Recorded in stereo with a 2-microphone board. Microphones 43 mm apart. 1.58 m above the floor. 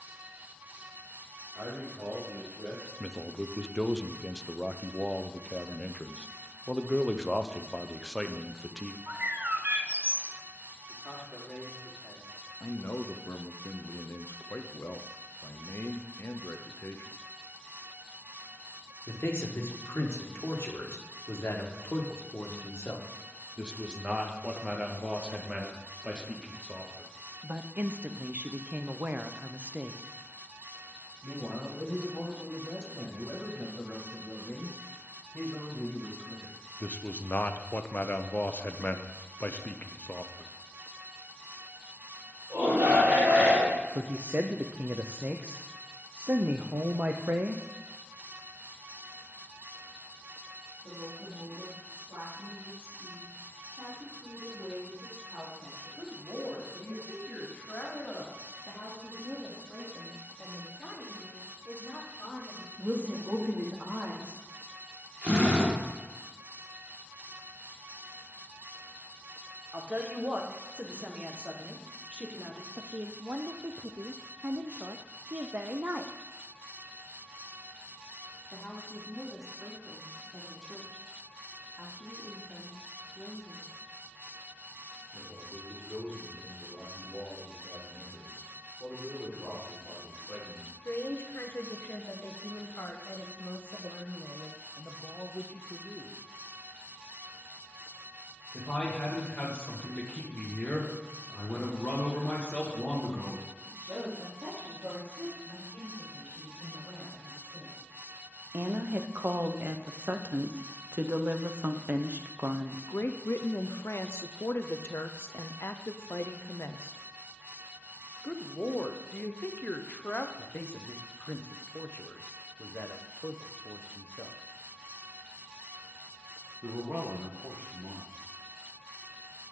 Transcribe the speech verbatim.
Smith Aldrich was dozing against the rocky wall of the cavern entrance, while the girl, exhausted by the excitement and fatigue. I know the firm of Findlay and Inch quite well, by name and reputation. The face of this prince of torturers was that of Teufelsdorf himself. This was not what Madame Voss had meant by speaking softly. But instantly she became aware of her mistake. Meanwhile, Lady Voss was the best man who ever sent the rest of the ring. His own lead was clear. This was not what Madame Voss had meant by speaking softly. For he said to the king of the snakes, "Send me home, I pray." The local motive slackened his speed, tried to clear the way with his cowcatcher. Good Lord, do you think you're traveling? The house was more than frightened, and the strategy is not fond of his Wills had opened his eyes. I'll tell you what, said the Semiad suddenly. She nodded. But he is wonderfully pretty, and in short, he is very nice. The house was more than frightened than the church. After his infant, roses. And Aldrich was dozing against the rocky wall of the cabin entrance, while the girl dropped upon the excitement. Strange contradictions of the human heart at its most sublime moment, and the ball which he produced. If I hadn't had something to keep me here, I would have run over myself long ago. Those affections are assisted by intimacy in the way I say. Anna had called at the Suttons to deliver some finished garment. Great Britain and France supported the Turks, and active fighting commenced. Good Lord, do you think you're trapped? The face of this prince of torturers was that of Teufelsdorf himself. We were well on our course to Mars.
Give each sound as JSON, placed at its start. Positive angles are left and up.
{"t": 1.5, "sound": "a man speaking", "side_deg": -60, "distance_m": 5.0}
{"t": 3.0, "sound": "a man speaking", "side_deg": 5, "distance_m": 0.7}
{"t": 9.1, "sound": "a bird", "side_deg": -45, "distance_m": 0.6}
{"t": 10.9, "sound": "a man speaking", "side_deg": 30, "distance_m": 3.0}
{"t": 12.6, "sound": "a man speaking", "side_deg": 75, "distance_m": 0.6}
{"t": 19.1, "sound": "a man speaking", "side_deg": 85, "distance_m": 1.5}
{"t": 23.6, "sound": "a man speaking", "side_deg": -25, "distance_m": 1.6}
{"t": 27.4, "sound": "a woman speaking", "side_deg": -40, "distance_m": 0.6}
{"t": 31.2, "sound": "a man speaking", "side_deg": 55, "distance_m": 1.8}
{"t": 36.8, "sound": "a man speaking", "side_deg": 45, "distance_m": 0.7}
{"t": 42.5, "sound": "a shout", "side_deg": -70, "distance_m": 5.0}
{"t": 44.0, "sound": "a man speaking", "side_deg": -50, "distance_m": 0.6}
{"t": 50.8, "sound": "a woman speaking", "side_deg": -80, "distance_m": 3.5}
{"t": 56.0, "sound": "a woman speaking", "side_deg": 45, "distance_m": 3.0}
{"t": 58.6, "sound": "a woman speaking", "side_deg": 25, "distance_m": 3.0}
{"t": 60.8, "sound": "a woman speaking", "side_deg": 30, "distance_m": 3.0}
{"t": 62.8, "sound": "a woman speaking", "side_deg": -35, "distance_m": 2.0}
{"t": 65.2, "sound": "a drill", "side_deg": -35, "distance_m": 4.5}
{"t": 69.7, "sound": "a woman speaking", "side_deg": -30, "distance_m": 1.4}
{"t": 72.8, "sound": "a woman speaking", "side_deg": -45, "distance_m": 0.5}
{"t": 78.5, "sound": "a woman speaking", "side_deg": 0, "distance_m": 3.0}
{"t": 85.1, "sound": "a man speaking", "side_deg": -45, "distance_m": 4.0}
{"t": 90.8, "sound": "a woman speaking", "side_deg": 65, "distance_m": 1.0}
{"t": 94.8, "sound": "a man speaking", "side_deg": 35, "distance_m": 1.0}
{"t": 98.5, "sound": "a man speaking", "side_deg": 20, "distance_m": 1.9}
{"t": 103.7, "sound": "a woman speaking", "side_deg": -55, "distance_m": 3.0}
{"t": 105.4, "sound": "a woman speaking", "side_deg": 30, "distance_m": 4.0}
{"t": 108.5, "sound": "a woman speaking", "side_deg": -45, "distance_m": 0.8}
{"t": 112.9, "sound": "a woman speaking", "side_deg": 70, "distance_m": 0.6}
{"t": 118.2, "sound": "a woman speaking", "side_deg": 35, "distance_m": 0.8}
{"t": 120.4, "sound": "a man speaking", "side_deg": 50, "distance_m": 0.9}
{"t": 126.6, "sound": "a man speaking", "side_deg": -55, "distance_m": 1.1}